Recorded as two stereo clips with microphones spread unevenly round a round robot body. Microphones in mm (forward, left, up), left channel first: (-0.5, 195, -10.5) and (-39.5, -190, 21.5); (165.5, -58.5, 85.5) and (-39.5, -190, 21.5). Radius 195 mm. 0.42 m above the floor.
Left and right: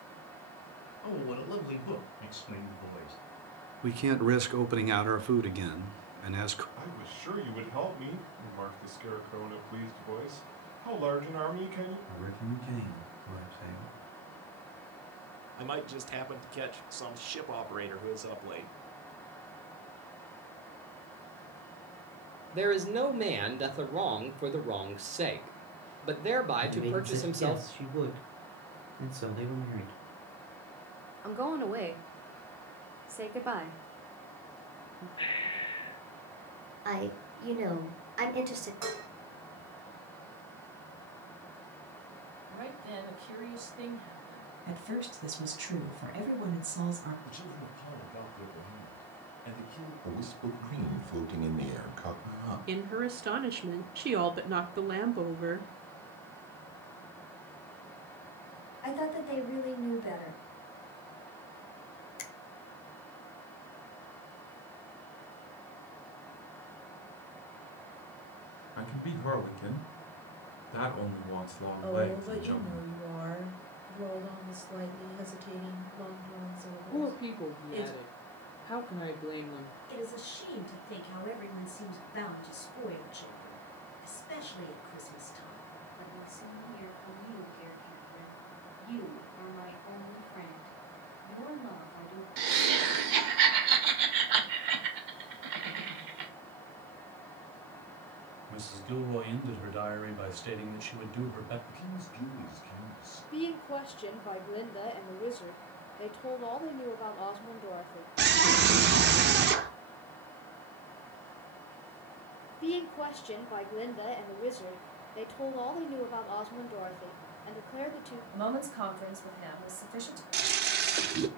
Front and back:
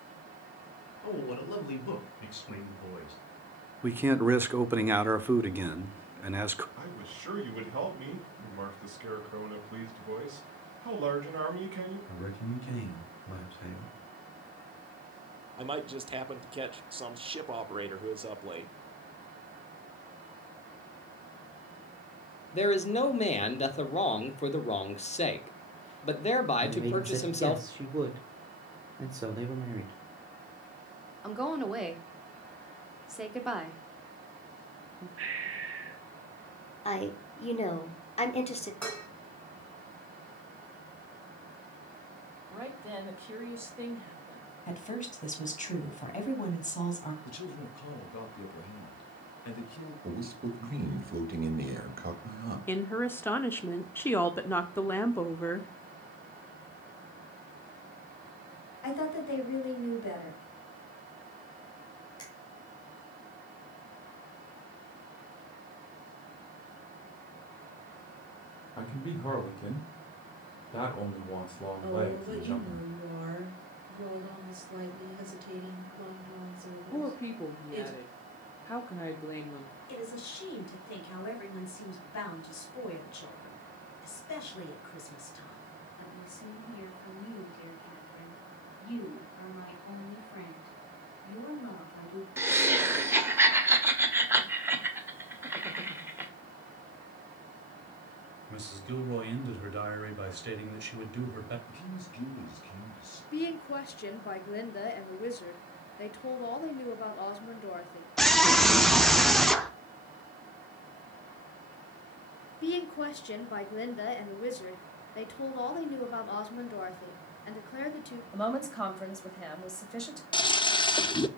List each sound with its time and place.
1.0 s a man speaking: 60° left, 1.2 m; by 3.2 s 35° left, 2.5 m
3.8 s a man speaking: 100° right, 0.8 m
6.8 s a man speaking: 130° right, 2.0 m
12.1 s a man speaking: 10° right, 3 m
15.6 s a man speaking: 120° right, 1.0 m
22.5 s a man speaking: 35° right, 1.1 m
26.6 s a man speaking: 110° right, 1.3 m
31.2 s a woman speaking: 175° left, 1.1 m
35.2 s breathing: 165° left, 0.8 m
36.9 s a woman speaking: 40° right, 1.6 m
38.8 s dishes clattering: 55° right, 3 m
42.5 s a woman speaking: 75° right, 3 m
44.7 s a woman speaking: 30° right, 3 m
47.2 s a man speaking: 20° left, 2.0 m
50.0 s a man speaking: 105° right, 1.9 m
52.7 s a woman speaking: 75° right, 0.7 m
58.8 s a woman speaking: 45° left, 2.5 m
62.2 s a finger snap: 115° left, 1.1 m
68.8 s a man speaking: 115° left, 1.7 m
71.8 s a woman speaking: 175° left, 2.5 m
76.9 s a woman speaking: 135° left, 0.8 m
79.9 s a woman speaking: 20° left, 3 m
86.0 s a woman speaking: 10° left, 3.5 m
92.4 s laughter: 85° right, 1.8 m
98.5 s a man speaking: 120° right, 2.5 m
101.7 s a man speaking: 20° left, 3.5 m
103.3 s a woman speaking: 45° left, 0.7 m
108.2 s a scream: 100° right, 0.8 m
112.6 s a woman speaking: 35° left, 0.9 m
118.3 s a woman speaking: 60° right, 2.5 m
120.3 s a toilet flushing: 50° right, 0.6 m